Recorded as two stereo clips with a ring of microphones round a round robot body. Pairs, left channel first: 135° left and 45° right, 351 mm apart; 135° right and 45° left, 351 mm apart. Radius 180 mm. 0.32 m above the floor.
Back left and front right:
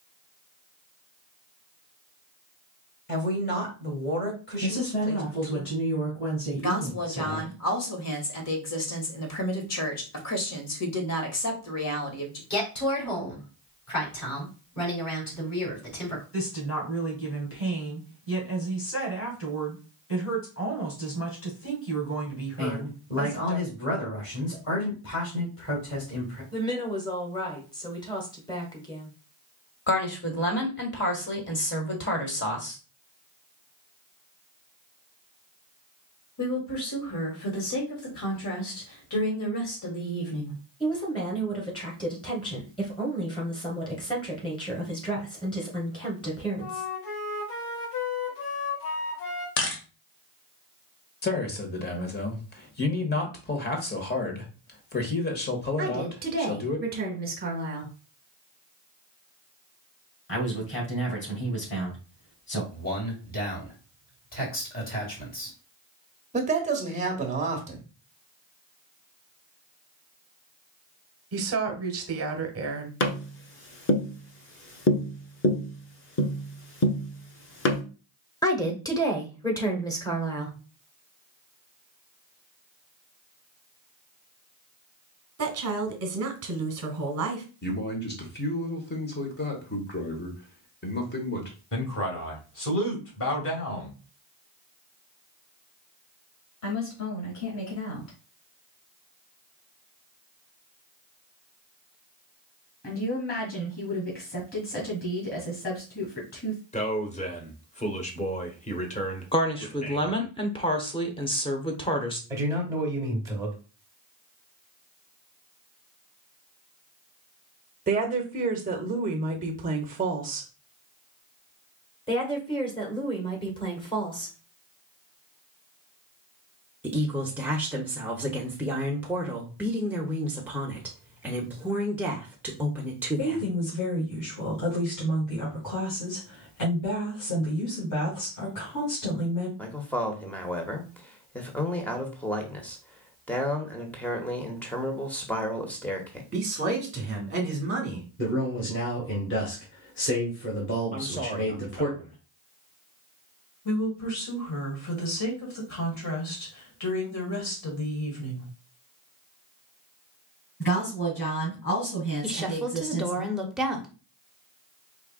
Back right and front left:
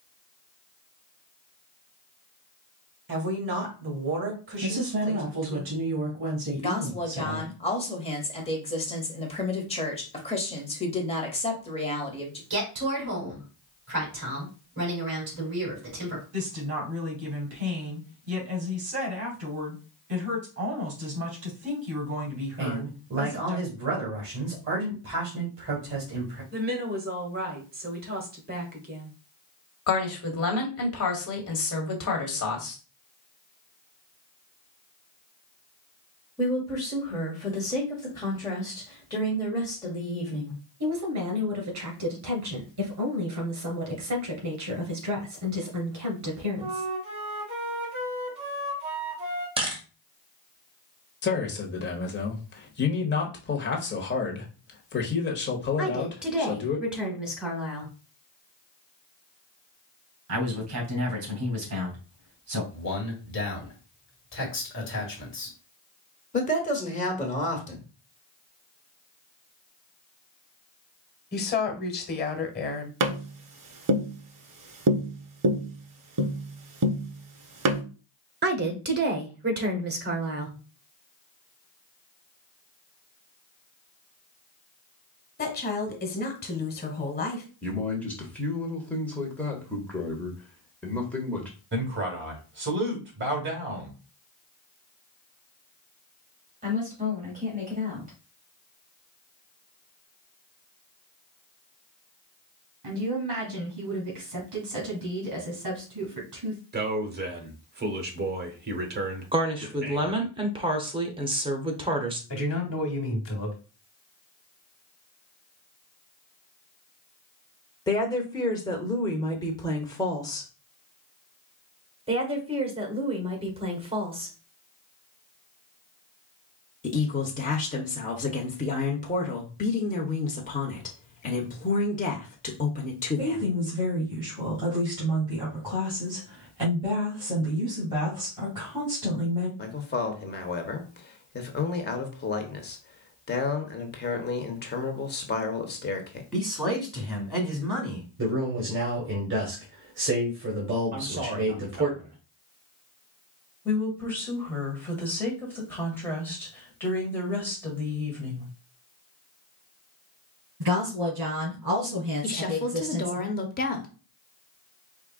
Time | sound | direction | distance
3.1 | a woman speaking | 85° left | 2 m
4.6 | a woman speaking | 80° left | 2.0 m
6.6 | a woman speaking | 155° left | 1.4 m
12.5 | a woman speaking | 100° left | 3.5 m
16.3 | a woman speaking | 85° left | 2.5 m
22.6 | a man speaking | 90° left | 2 m
26.5 | a woman speaking | 70° left | 1.4 m
29.9 | a woman speaking | 175° right | 1.6 m
36.4 | a woman speaking | 145° left | 1.6 m
40.8 | a woman speaking | 65° left | 2 m
46.6 | a flute | 115° left | 2 m
49.6 | a camera shutter | 115° left | 1.4 m
51.2 | a man speaking | straight behind | 1.1 m
55.8 | a woman speaking | 40° right | 1.2 m
60.3 | a man speaking | 80° left | 2.5 m
62.7 | a man speaking | 175° right | 1.9 m
66.3 | a man speaking | 90° right | 1.2 m
71.3 | a woman speaking | 80° right | 1.2 m
73.0 | tapping | 80° left | 1.1 m
78.4 | a woman speaking | 65° left | 1.1 m
85.4 | a woman speaking | 80° right | 1.5 m
87.6 | a man speaking | 145° left | 1.2 m
91.7 | a man speaking | 95° left | 2.0 m
96.6 | a woman speaking | 105° left | 1.8 m
102.8 | a woman speaking | 75° left | 2.5 m
106.7 | a man speaking | 80° left | 1.0 m
109.3 | a woman speaking | 90° left | 0.9 m
112.3 | a man speaking | 120° right | 1.7 m
117.9 | a woman speaking | 70° right | 0.9 m
122.1 | a woman speaking | 85° left | 1.4 m
126.8 | a woman speaking | 125° right | 0.9 m
133.2 | a woman speaking | 120° left | 2.5 m
139.6 | a man speaking | 145° right | 0.9 m
146.3 | a man speaking | 50° right | 1.5 m
148.2 | a man speaking | 90° left | 1.4 m
150.9 | a man speaking | 85° left | 1.5 m
153.7 | a woman speaking | 140° left | 2 m
160.6 | a woman speaking | 75° left | 2.5 m
162.2 | a woman speaking | 130° right | 0.9 m